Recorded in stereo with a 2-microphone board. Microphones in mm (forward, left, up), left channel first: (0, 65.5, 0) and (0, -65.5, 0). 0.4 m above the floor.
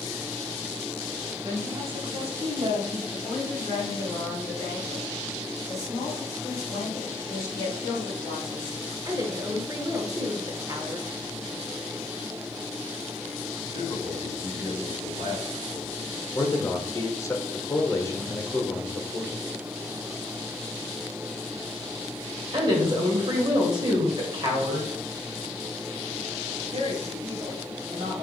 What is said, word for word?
When he was fourteen, he avoided driving around the bank. A small express wagon was to get filled with bottles. I didn't know the free will too, the coward. Orthodoxy accepts the correlation and equivalence of forces. And of his own free will too, the coward. Very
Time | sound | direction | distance
1.4 | a woman speaking | 40° right (ahead or behind) | 1.8 m
3.1 | a woman speaking | 25° left (ahead or behind) | 2 m
9.1 | a woman speaking | 25° right (ahead or behind) | 0.8 m
13.6 | a man speaking | 45° right (ahead or behind) | 1.9 m
16.4 | a man speaking | 25° left (ahead or behind) | 0.9 m
22.5 | a woman speaking | 35° right (ahead or behind) | 2 m
26.7 | a woman speaking | 55° right (ahead or behind) | 1.7 m